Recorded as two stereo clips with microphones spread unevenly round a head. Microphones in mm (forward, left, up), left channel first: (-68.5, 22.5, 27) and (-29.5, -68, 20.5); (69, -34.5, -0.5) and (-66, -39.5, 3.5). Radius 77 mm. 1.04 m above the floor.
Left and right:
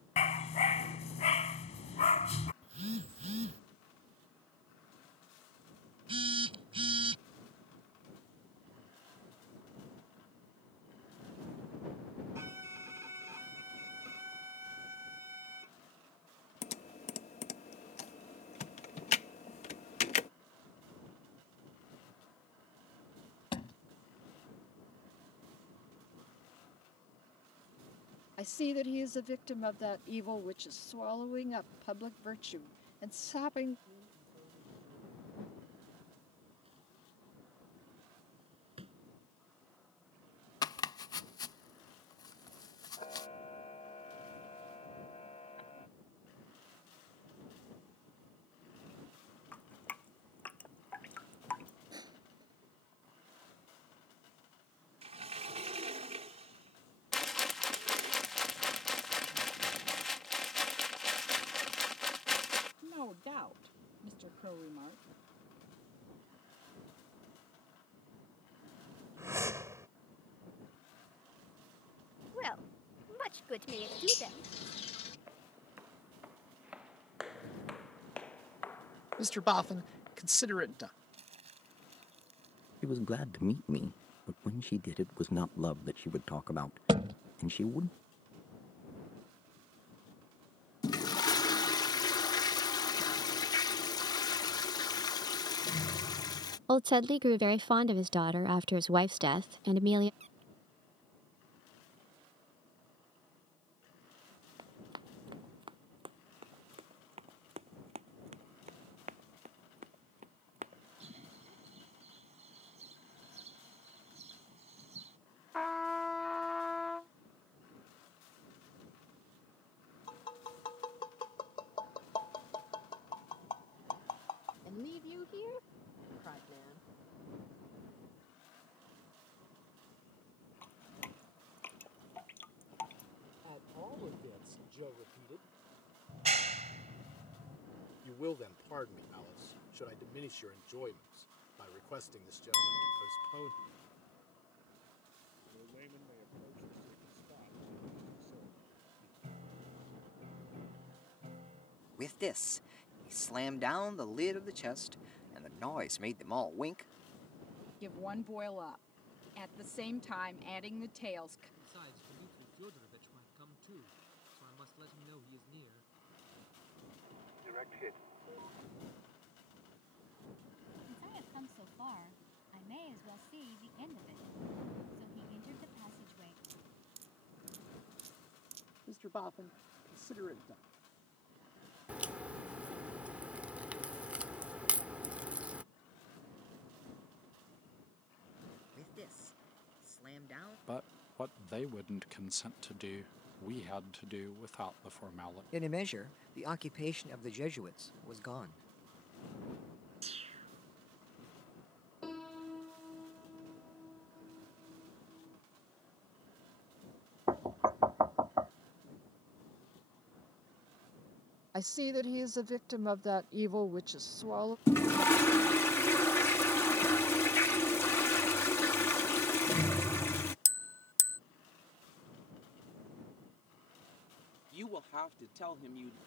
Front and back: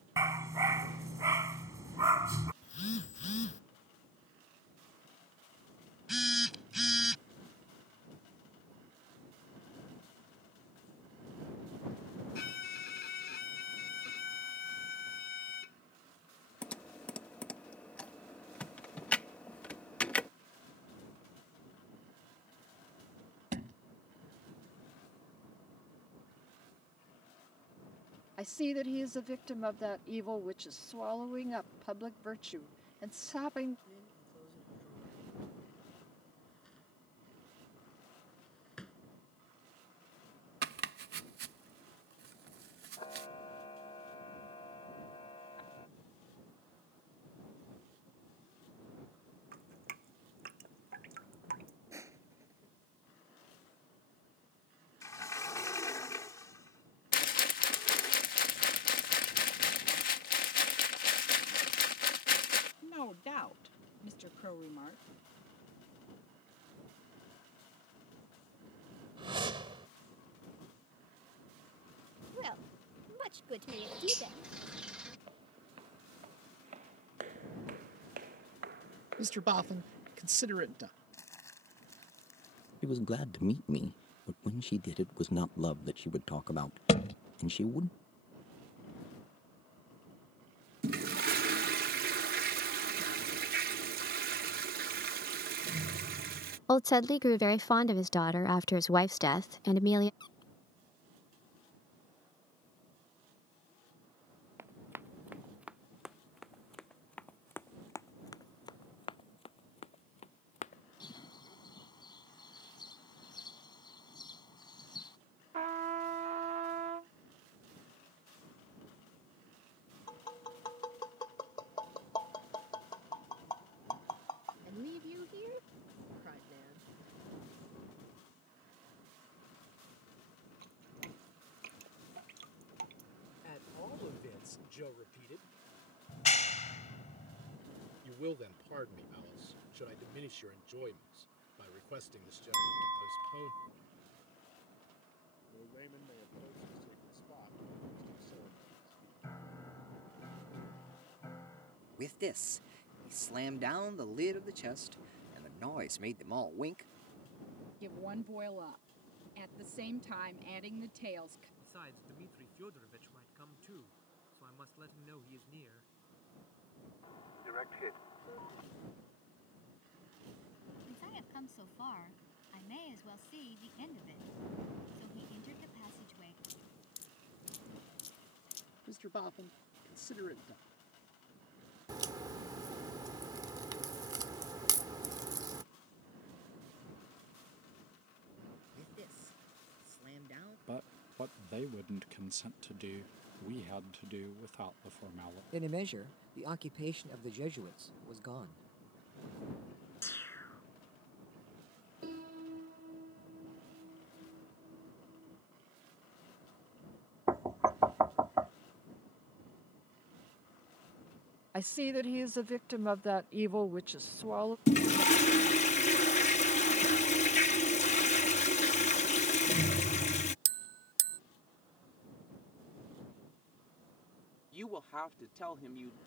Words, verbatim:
I see that he is a victim of that evil which is swallowing up public virtue and sopping. No doubt, Mister Crow remarked. Well, much good may it do them. Mister Boffin, consider it done. She was glad to meet me, but when she did, it was not love that she would talk about, and she wouldn't. Old Sedley grew very fond of his daughter after his wife's death, and Amelia... And leave you here? Cried Nan. At all events, Joe repeated. You will then pardon me, Alice, should I diminish your enjoyments by requesting this gentleman to postpone. No layman may approach the sacred spot without With this, he slammed down the lid of the chest, and the noise made them all wink. Give one boil up, at the same time adding the tails. Besides, Dmitri Fyodorovich might come too, so I must let him know he is near. Direct hit. Since I have come so far, I may as well see the end of it. So he entered the passageway. Mister Boffin, consider it done. With this, slam down. But what they wouldn't consent to do, we had to do without the formality. In a measure, the occupation of the Jesuits was gone. I see that he is a victim of that evil which is swallowed. You will have to tell him you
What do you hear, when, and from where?
0.2 s a dog barking: 110° left
2.6 s a phone buzzing: 30° right
6.1 s a phone buzzing: 90° right
12.3 s a violin: 5° left
16.6 s typing on a keyboard: 85° left
23.5 s a thud: 140° left
28.4 s a woman speaking: 95° left
33.9 s a drawer: 85° right
40.6 s chopping: 165° left
43.0 s a camera shutter: 65° left
49.5 s dripping: 175° right
51.9 s crushing: 110° right
55.0 s a sliding door: 65° right
57.1 s a rattle: 25° left
62.8 s a woman speaking: 30° right
69.2 s a whoosh: 125° right
72.3 s a woman speaking: 175° right
73.7 s a bird: 100° left
75.3 s footsteps: 125° right; by 80.2 s 160° left
79.2 s a man speaking: 155° right
81.1 s crumpling: 65° right
82.8 s a man speaking: 40° left
86.9 s a thud: 15° right
90.8 s a toilet flushing: 160° left
96.7 s a woman speaking: 55° right
100.2 s a squeak: 55° right
104.6 s running footsteps: 110° right; by 110.8 s 30° right
111.0 s a bird: 55° right
115.5 s a trumpet: 160° right
120.1 s tapping: 65° left
124.7 s a woman speaking: 155° left
130.6 s dripping: straight behind
133.4 s a man speaking: 15° right
136.1 s a clap: 30° right
138.0 s a man speaking: 170° left
142.5 s a clink: 110° left
145.5 s a man speaking: 55° right
149.2 s a piano: 65° right
152.0 s a man speaking: 165° right
157.8 s a woman speaking: 160° right
161.6 s a man speaking: 105° right
167.0 s a man speaking: 45° right
170.9 s a woman speaking: 25° right
176.4 s dripping: 45° right
178.9 s a man speaking: 40° left
181.9 s a crack: 140° right
188.8 s a man speaking: 150° right
190.7 s a man speaking: 155° right
195.5 s a man speaking: 160° right
200.0 s a whoosh: 70° right
202.0 s a piano: 160° right
207.3 s knocking: 115° right
211.5 s a woman speaking: 105° right
214.7 s a toilet flushing: 40° left
220.4 s a bell: straight behind
224.5 s a woman speaking: 85° left